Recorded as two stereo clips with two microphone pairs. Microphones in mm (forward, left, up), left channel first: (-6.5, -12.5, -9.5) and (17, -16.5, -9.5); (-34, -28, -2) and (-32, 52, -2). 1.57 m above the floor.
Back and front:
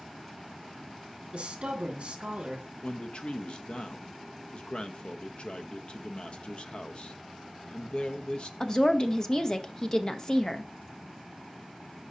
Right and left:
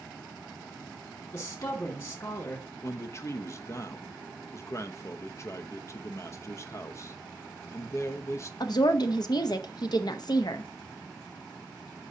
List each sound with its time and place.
1.3 s a man speaking: 45° right, 1.9 m
2.8 s a man speaking: 145° right, 0.7 m
8.6 s a woman speaking: 125° right, 0.7 m